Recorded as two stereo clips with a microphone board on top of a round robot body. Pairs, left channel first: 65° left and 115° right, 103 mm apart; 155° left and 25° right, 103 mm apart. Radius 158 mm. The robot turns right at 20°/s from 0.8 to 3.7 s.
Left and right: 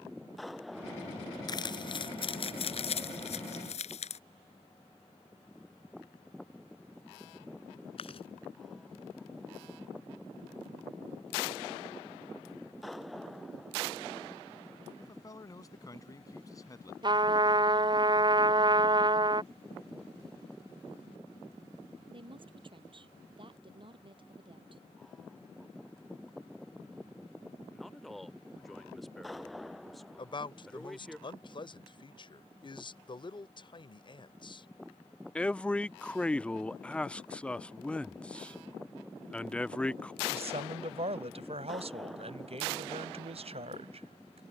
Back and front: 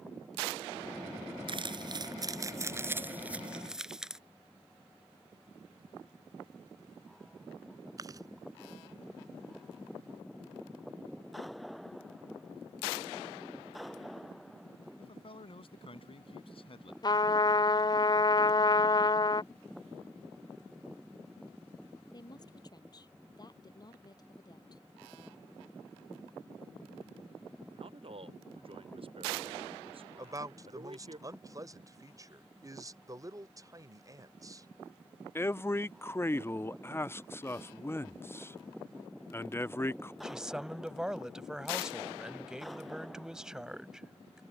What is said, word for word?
Country keeps his head lifted. They must retrench. That did not admit of a doubt. Not at all, rejoined Miss Barrow. About the most unpleasant feature is the little tiny ants. Every cradle asks us whence, and every... He summoned a varlet of her household and gave the bird to his charge.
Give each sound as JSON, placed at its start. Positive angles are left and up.
{"t": 1.5, "sound": "crumpling", "azimuth_deg": 15}
{"t": 8.0, "sound": "chewing", "azimuth_deg": 35}
{"t": 15.0, "sound": "a man speaking", "azimuth_deg": 125}
{"t": 17.0, "sound": "a trumpet", "azimuth_deg": -155}
{"t": 22.1, "sound": "a woman speaking", "azimuth_deg": -150}
{"t": 27.7, "sound": "a man speaking", "azimuth_deg": -20}
{"t": 30.2, "sound": "a man speaking", "azimuth_deg": 30}
{"t": 35.4, "sound": "a man speaking", "azimuth_deg": 135}
{"t": 40.2, "sound": "a man speaking", "azimuth_deg": -105}